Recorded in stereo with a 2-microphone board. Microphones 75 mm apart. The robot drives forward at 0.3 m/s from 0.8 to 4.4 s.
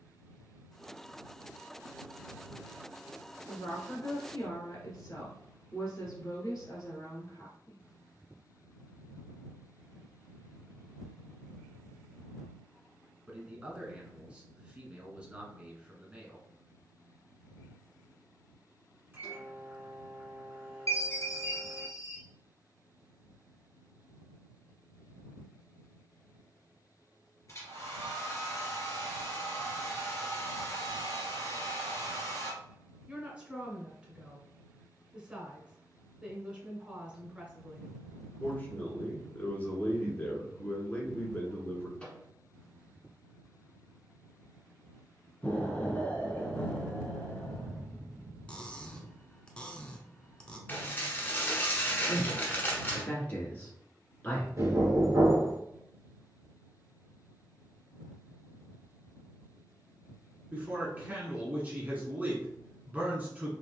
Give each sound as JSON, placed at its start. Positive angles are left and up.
{"t": 3.5, "sound": "a woman speaking", "side_deg": 40, "distance_m": 1.8}
{"t": 13.3, "sound": "a man speaking", "side_deg": -15, "distance_m": 1.5}
{"t": 19.1, "sound": "a microwave", "side_deg": -25, "distance_m": 1.6}
{"t": 20.9, "sound": "a chime", "side_deg": 45, "distance_m": 1.0}
{"t": 27.5, "sound": "a hair dryer", "side_deg": 40, "distance_m": 2.0}
{"t": 33.1, "sound": "a woman speaking", "side_deg": -15, "distance_m": 1.0}
{"t": 38.4, "sound": "a man speaking", "side_deg": 25, "distance_m": 1.2}
{"t": 42.0, "sound": "a microwave", "side_deg": 15, "distance_m": 1.3}
{"t": 45.4, "sound": "an explosion", "side_deg": 25, "distance_m": 1.3}
{"t": 48.5, "sound": "cutlery clinking", "side_deg": 15, "distance_m": 0.7}
{"t": 50.7, "sound": "dishes clattering", "side_deg": 25, "distance_m": 1.0}
{"t": 52.1, "sound": "a man speaking", "side_deg": 20, "distance_m": 1.7}
{"t": 54.6, "sound": "knocking", "side_deg": -40, "distance_m": 1.7}
{"t": 60.5, "sound": "a man speaking", "side_deg": -25, "distance_m": 1.2}